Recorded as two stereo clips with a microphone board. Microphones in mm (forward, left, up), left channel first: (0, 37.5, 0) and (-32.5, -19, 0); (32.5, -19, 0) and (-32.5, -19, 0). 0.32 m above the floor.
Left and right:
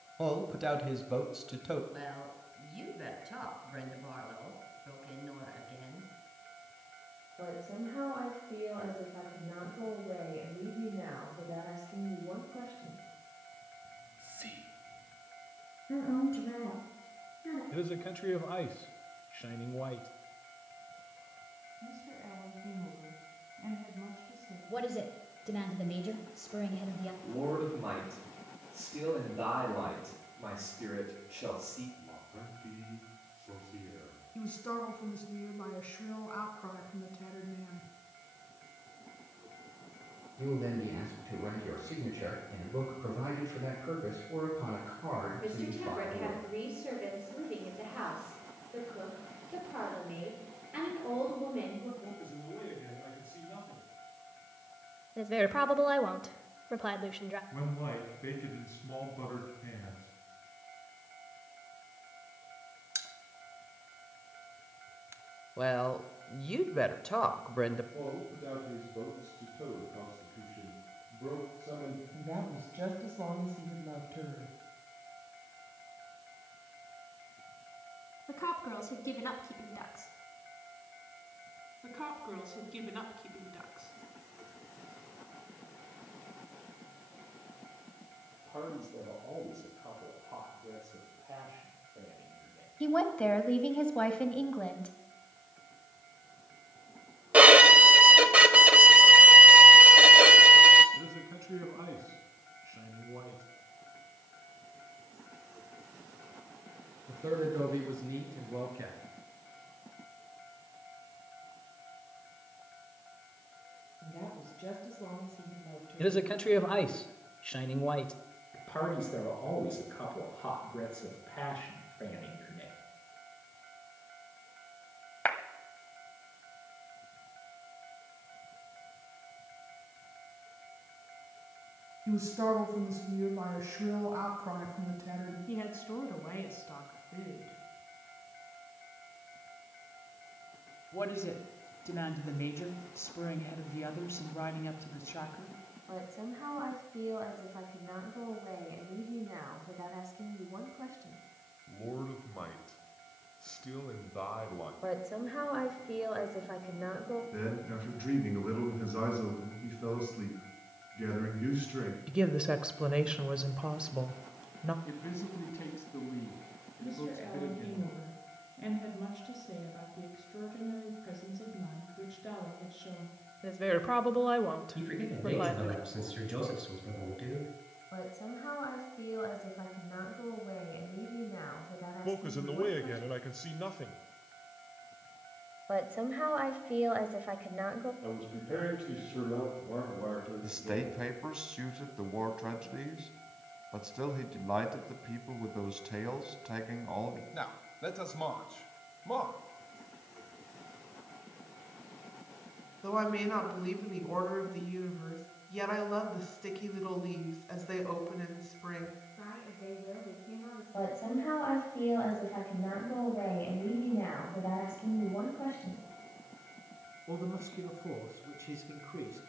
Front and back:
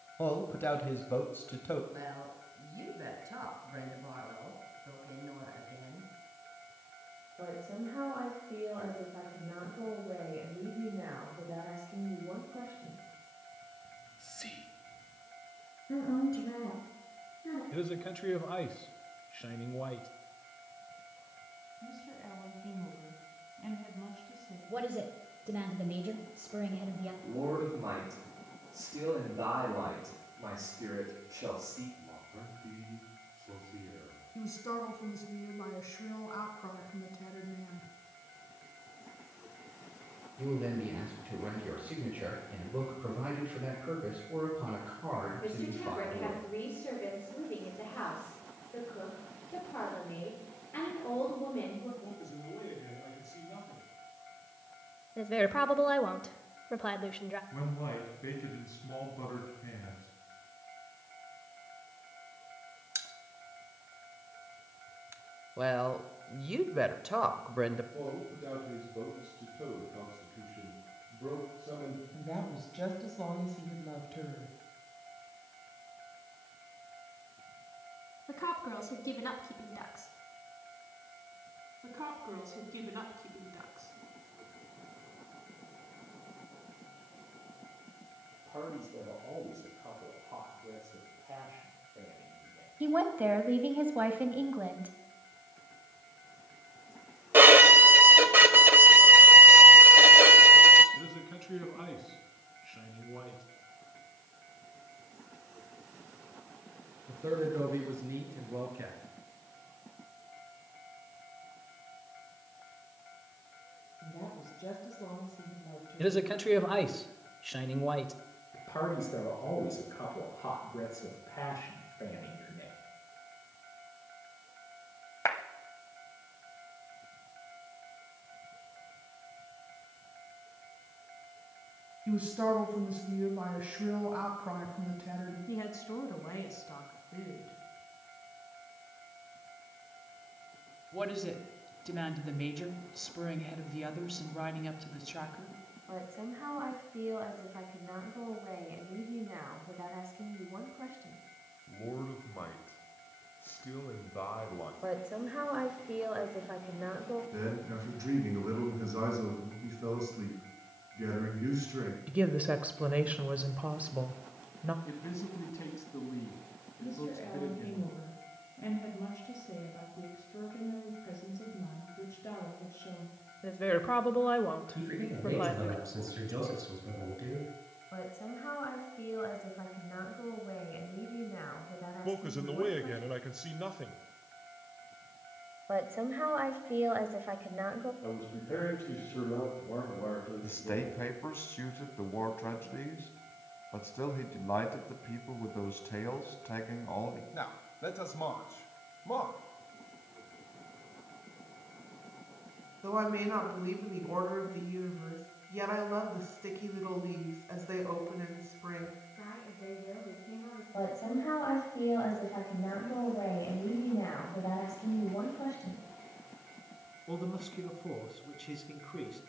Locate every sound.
0.2 s a man speaking: 35° right, 1.6 m
1.9 s a woman speaking: 160° left, 4.5 m
7.4 s a woman speaking: 140° right, 7.5 m
13.8 s whispering: 80° right, 1.5 m
15.9 s a woman speaking: 15° left, 6 m
17.7 s a man speaking: 40° left, 0.9 m
21.8 s a woman speaking: 90° right, 3 m
24.7 s a woman speaking: 155° left, 1.5 m
27.2 s a man speaking: 170° right, 8.5 m
32.0 s a man speaking: 175° right, 7 m
34.4 s a man speaking: 5° right, 3 m
40.4 s a man speaking: 120° right, 7 m
45.4 s a woman speaking: 50° right, 8 m
52.0 s a man speaking: straight ahead, 6.5 m
55.2 s a woman speaking: 50° right, 0.9 m
57.5 s a man speaking: 20° left, 5 m
63.0 s a pop: 150° right, 0.9 m
65.6 s a woman speaking: 120° left, 0.9 m
67.9 s a man speaking: 130° right, 6 m
72.1 s a woman speaking: 85° right, 1.9 m
78.3 s a woman speaking: 20° left, 2.5 m
81.8 s a woman speaking: 165° left, 3.5 m
88.3 s a man speaking: 150° right, 8 m
92.8 s a woman speaking: 130° left, 1.7 m
97.3 s a violin: 170° right, 0.9 m
101.0 s a man speaking: 95° right, 3 m
107.1 s a man speaking: 145° right, 4 m
114.0 s a woman speaking: 10° right, 6.5 m
116.0 s a man speaking: 95° left, 1.1 m
118.5 s a man speaking: 10° right, 5 m
125.2 s a clap: straight ahead, 1.1 m
132.1 s a man speaking: 120° right, 2.5 m
135.5 s a woman speaking: 10° left, 3 m
140.9 s a woman speaking: 85° left, 1.7 m
145.9 s a woman speaking: 140° right, 2.5 m
151.7 s a man speaking: 5° right, 1.5 m
154.8 s a woman speaking: 165° left, 1.2 m
157.3 s a man speaking: straight behind, 3.5 m
162.1 s a woman speaking: 170° right, 0.9 m
164.8 s a man speaking: 20° left, 2.5 m
166.8 s a woman speaking: 30° right, 5 m
173.4 s a woman speaking: 25° right, 1.1 m
174.8 s a man speaking: 165° left, 5.5 m
177.9 s a woman speaking: 40° left, 2.5 m
182.0 s a man speaking: 120° left, 1.0 m
185.7 s a woman speaking: 165° right, 1.3 m
188.0 s a man speaking: 45° right, 8 m
190.4 s a man speaking: 45° right, 1.7 m
197.3 s a man speaking: 15° right, 1.7 m
202.8 s a woman speaking: 150° left, 3 m
209.2 s a woman speaking: 5° right, 3.5 m
210.7 s a woman speaking: 10° left, 8 m
217.1 s a man speaking: 85° right, 2.5 m